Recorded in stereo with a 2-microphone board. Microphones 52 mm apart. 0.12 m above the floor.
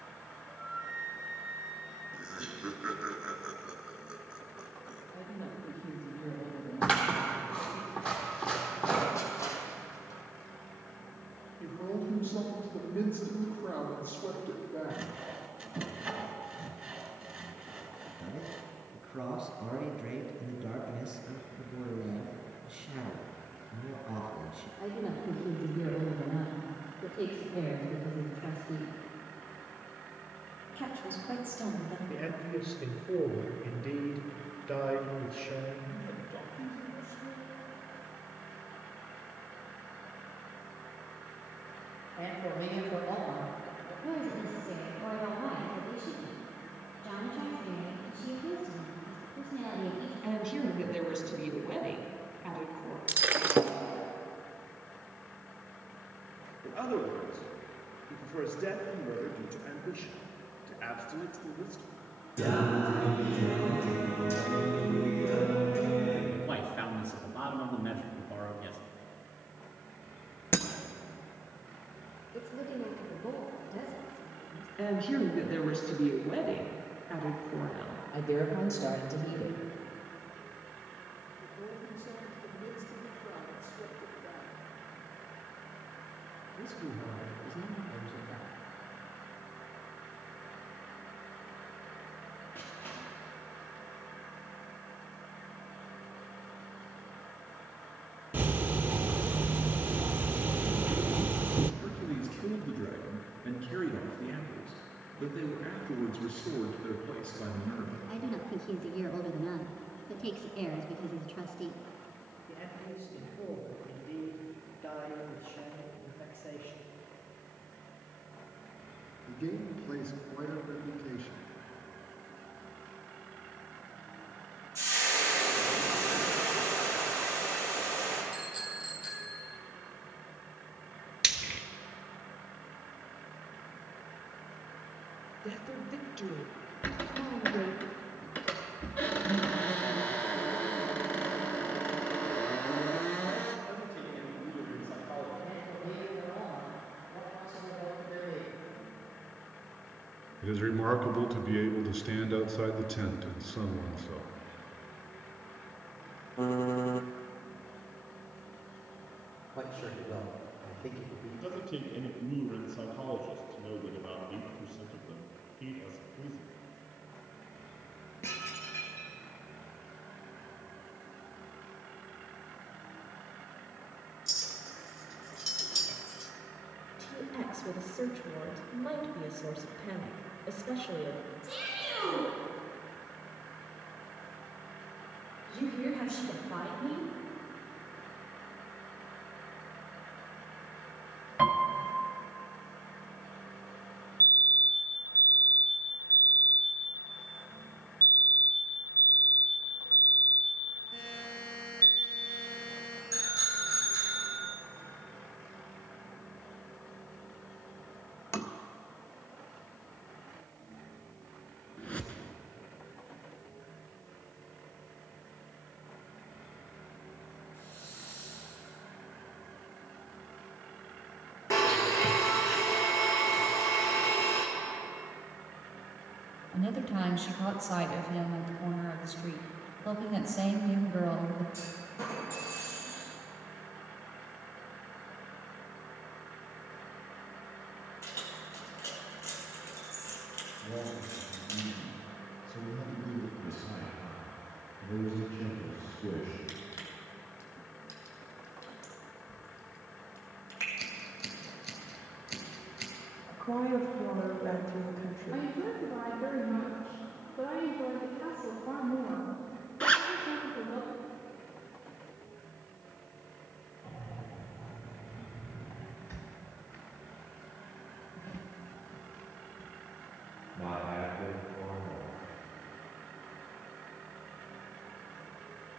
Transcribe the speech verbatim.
He hurled himself into the midst of the crowd and swept it back. The cross, already draped in the darkness of the borderland, was shattered, more awful and shadowy. I do not think he is a year older than I, but takes airs because he's a trustee. Ketch was quite stunned at that. The envious informer, indeed, died with shame. The doctors in this room? And for me and for Mom. Nor is it necessary, or otherwise, that they should be. John attracts Mary, and she appeals to him. The personality of each. I am hearing that there was to be a wedding at a court. In other words, he prefers death and murder due to ambition, to abstinence and wisdom. The wife found this at the bottom of the measure we borrowed yesterday. It's looking after the bowl, doesn't it? I am hearing that there was to be a wedding, added Cornell. I thereupon started to heat it. Whiskey, however, is not always a fact. Hercules killed the dragon and carried off the apples, but they were afterwards restored to their place by Minerva. I do not think he is a year older than I, but takes airs because he's a trustee. The envious informer, indeed, died with shame and vexation. He gained the place quite a reputation. Death or victory? Come on, Rape. Undertaking any reader in psychology. And for me and for Mom, what possible hope could there be? It is remarkable to be able to stand outside the tent and sun oneself. Quite sure he will. I think it would be. It doesn't take any guru in psychologist to know that about eight percent of them hate us poison. T X with a search warrant might be a source of panic, especially if... Damn you! Did you hear how she defied me? Another time she caught sight of him at the corner of the street, helping that same young girl over the... Walter was confusing, so we had to leave it to the side high. There was a gentle swish. A cry of horror ran through the country. I enjoyed the ride very much, but I enjoyed the castle far more. I just wanted to look. Not happy, Cornell.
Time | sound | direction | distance
0.5 | a flute | centre (ahead or behind) | 3 m
2.1 | laughter | 20° right (ahead or behind) | 1.2 m
5.1 | a woman speaking | 55° left (ahead or behind) | 3.5 m
6.8 | scissors | 20° left (ahead or behind) | 3 m
9.2 | crushing | 70° left (ahead or behind) | 1.9 m
11.6 | a woman speaking | 40° left (ahead or behind) | 3.5 m
14.9 | sawing | 15° right (ahead or behind) | 1.6 m
18.2 | a man speaking | 10° right (ahead or behind) | 2 m
24.8 | a woman speaking | 25° left (ahead or behind) | 4.5 m
30.8 | a woman speaking | 30° left (ahead or behind) | 3 m
32.1 | a man speaking | 10° left (ahead or behind) | 2.5 m
35.9 | a man speaking | 60° left (ahead or behind) | 4 m
42.2 | a man speaking | 60° left (ahead or behind) | 3.5 m
44.0 | a woman speaking | 35° left (ahead or behind) | 3.5 m
50.2 | a woman speaking | centre (ahead or behind) | 3 m
53.1 | breaking glass | 40° right (ahead or behind) | 0.5 m
56.6 | a man speaking | 25° left (ahead or behind) | 2.0 m
62.4 | singing | 50° left (ahead or behind) | 5 m
66.3 | a man speaking | 35° left (ahead or behind) | 1.9 m
70.5 | breaking glass | 50° left (ahead or behind) | 0.9 m
72.3 | a woman speaking | 65° left (ahead or behind) | 3.5 m
74.8 | a woman speaking | 20° left (ahead or behind) | 1.3 m
78.1 | a woman speaking | 65° left (ahead or behind) | 2.5 m
81.4 | a woman speaking | 50° left (ahead or behind) | 5 m
86.5 | a man speaking | 30° left (ahead or behind) | 2 m
92.5 | crushing | 40° left (ahead or behind) | 2.5 m
98.3 | ticking | 35° right (ahead or behind) | 0.5 m
101.8 | a man speaking | 25° left (ahead or behind) | 1.4 m
108.1 | a woman speaking | 10° left (ahead or behind) | 1.0 m
112.5 | a man speaking | 40° left (ahead or behind) | 3.5 m
119.3 | a man speaking | 20° left (ahead or behind) | 1.6 m
124.8 | frying | 60° left (ahead or behind) | 3.5 m
128.3 | a bicycle bell | 5° left (ahead or behind) | 3 m
131.2 | frying | 10° right (ahead or behind) | 0.9 m
135.4 | a woman speaking | 5° right (ahead or behind) | 1.1 m
136.8 | a squeak | 30° left (ahead or behind) | 1.0 m
143.7 | a man speaking | 40° left (ahead or behind) | 5 m
145.4 | a man speaking | 70° left (ahead or behind) | 4 m
150.4 | a man speaking | 5° left (ahead or behind) | 1.2 m
156.4 | typing on a keyboard | 55° left (ahead or behind) | 0.5 m
159.6 | a man speaking | 30° left (ahead or behind) | 4 m
161.4 | a man speaking | 5° right (ahead or behind) | 3.5 m
168.2 | dishes clattering | 55° left (ahead or behind) | 1.3 m
174.3 | a clink | 5° right (ahead or behind) | 1.2 m
177.0 | a woman speaking | 5° left (ahead or behind) | 2.0 m
181.4 | a shout | centre (ahead or behind) | 4.5 m
185.5 | a woman speaking | 15° left (ahead or behind) | 5 m
191.4 | a piano | 20° right (ahead or behind) | 1.1 m
194.2 | a fire alarm | 55° left (ahead or behind) | 5.5 m
200.9 | a buzzer | 75° left (ahead or behind) | 4 m
203.1 | a bicycle bell | 75° left (ahead or behind) | 4.5 m
208.3 | tapping | 60° left (ahead or behind) | 0.6 m
211.8 | a whoosh | 25° left (ahead or behind) | 0.8 m
217.5 | a hiss | 40° left (ahead or behind) | 2 m
221.5 | a blender | 85° left | 1.7 m
226.5 | a woman speaking | 5° left (ahead or behind) | 2.5 m
231.5 | a clunk | 65° left (ahead or behind) | 4 m
238.0 | keys jangling | 60° left (ahead or behind) | 2.5 m
240.6 | a man speaking | 10° left (ahead or behind) | 4.5 m
243.4 | a man speaking | 65° left (ahead or behind) | 3 m
246.5 | crushing | 65° left (ahead or behind) | 1.8 m
250.8 | scissors | 5° left (ahead or behind) | 2.5 m
253.3 | a woman speaking | 65° left (ahead or behind) | 3 m
255.3 | a woman speaking | 50° left (ahead or behind) | 6 m
259.8 | a zipper | 25° left (ahead or behind) | 1.1 m
263.8 | breathing | 45° left (ahead or behind) | 1.7 m
266.0 | a squeak | 45° left (ahead or behind) | 1.5 m
270.5 | a man speaking | centre (ahead or behind) | 6.5 m